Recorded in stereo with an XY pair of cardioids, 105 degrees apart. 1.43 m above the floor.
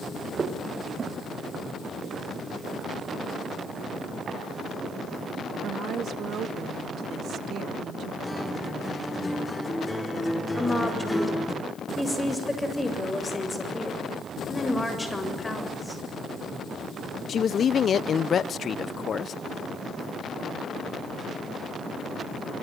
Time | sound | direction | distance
0.3 | footsteps | 40° right | 5 m
5.6 | a woman speaking | 65° right | 2 m
8.2 | a guitar | 15° left | 4 m
10.6 | a woman speaking | 10° left | 7 m
17.3 | a man speaking | 50° left | 0.7 m